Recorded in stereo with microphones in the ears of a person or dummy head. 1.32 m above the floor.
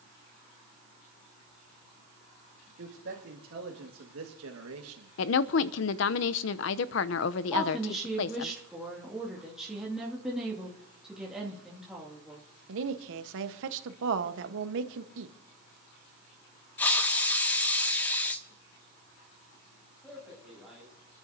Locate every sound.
2.8 s a man speaking: 65° right (ahead or behind), 2.5 m; by 5.1 s 85° right, 1.3 m
5.2 s a woman speaking: 60° left (ahead or behind), 0.6 m
7.5 s a woman speaking: centre (ahead or behind), 2 m
12.7 s a woman speaking: 75° right (ahead or behind), 1.2 m
16.8 s a hiss: 15° left (ahead or behind), 1.3 m
20.0 s a man speaking: 5° right (ahead or behind), 8.5 m